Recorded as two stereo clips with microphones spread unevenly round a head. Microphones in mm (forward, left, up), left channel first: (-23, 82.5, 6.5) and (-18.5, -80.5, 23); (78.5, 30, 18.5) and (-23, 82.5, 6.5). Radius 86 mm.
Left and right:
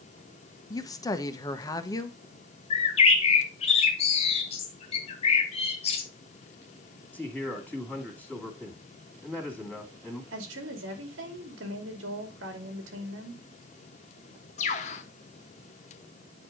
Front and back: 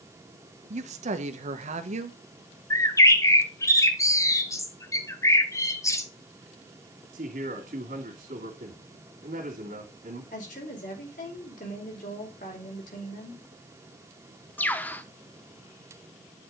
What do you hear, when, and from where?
0.7 s a woman speaking: 155° left, 1.2 m
2.7 s a bird: 40° left, 1.3 m
7.1 s a man speaking: 175° left, 2 m
10.3 s a woman speaking: 65° right, 3 m
14.6 s a bird: 40° left, 1.0 m